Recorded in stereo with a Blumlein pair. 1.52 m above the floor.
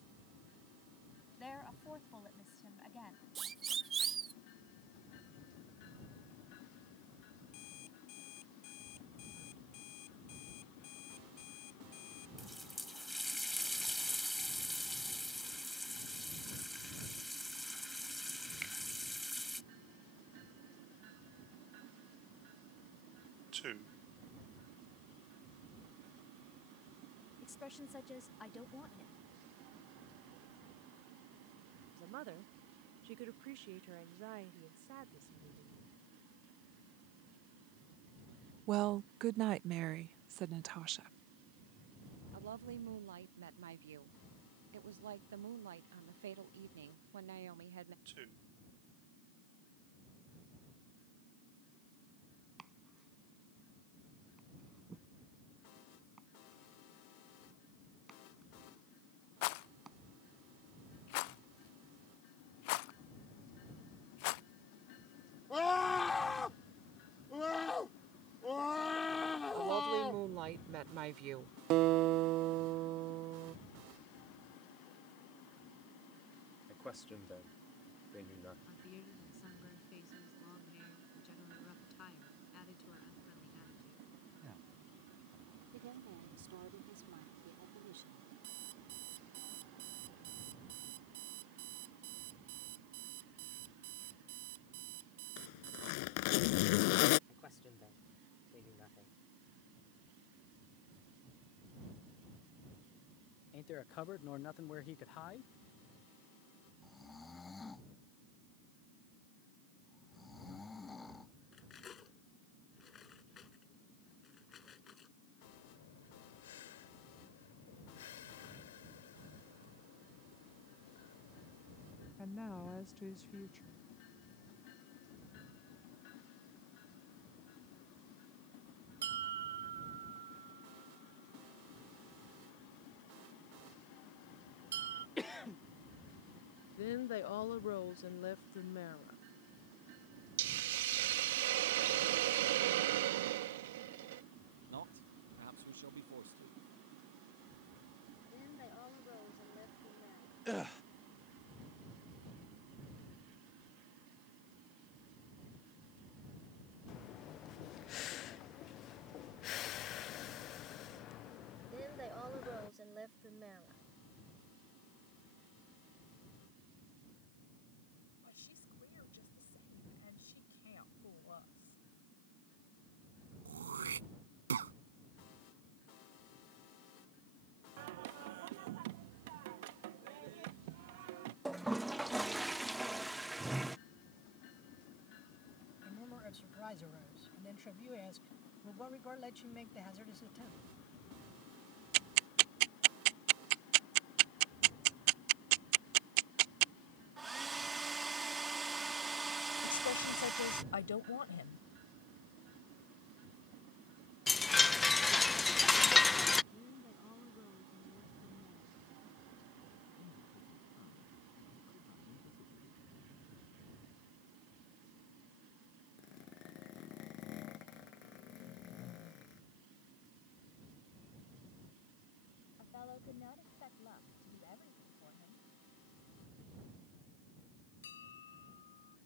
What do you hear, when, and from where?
1.4 s a woman speaking: 10° left
3.4 s a siren: 20° right
7.5 s an alarm clock: 40° left
12.4 s a running tap: 5° left
18.6 s a finger snap: 10° right
23.5 s a man speaking: 30° right
27.4 s a woman speaking: 15° left
31.9 s a woman speaking: 45° right
38.7 s a woman speaking: 35° right
42.3 s a woman speaking: 65° right
48.0 s a man speaking: 50° right
52.6 s chopping: 15° right
59.4 s a rattle: 45° left
65.5 s a scream: 15° left
69.5 s a woman speaking: 35° right
71.7 s a guitar: 35° right
76.7 s a man speaking: 5° left
78.7 s a woman speaking: 30° left
84.4 s a man speaking: 15° right
85.7 s a woman speaking: 55° right
88.4 s an alarm clock: 50° right
95.4 s a zipper: 45° left
97.3 s a man speaking: 25° left
103.5 s a man speaking: 40° left
106.8 s snoring: 15° left
111.5 s cutlery clinking: 25° left
115.4 s breathing: 60° left
122.2 s a woman speaking: 10° left
129.0 s a bell: 60° right
135.2 s a cough: 10° left
136.8 s a woman speaking: 55° left
140.4 s a hiss: 55° right
144.7 s a man speaking: 70° right
148.3 s a woman speaking: 45° left
150.4 s a gasp: straight ahead
156.9 s breathing: 35° left
161.7 s a woman speaking: 15° right
168.2 s a woman speaking: 70° left
173.4 s throat clearing: 70° right
177.8 s singing: 50° right
181.4 s a toilet flushing: 5° right
185.8 s a man speaking: 15° left
191.9 s ticking: 45° right
197.2 s a hair dryer: 10° right
199.6 s a woman speaking: 65° left
204.3 s a chime: 10° left
206.5 s a woman speaking: 20° left
210.0 s a man speaking: 45° left
216.0 s a zipper: 35° left
222.6 s a woman speaking: 55° left
227.8 s a bell: 65° left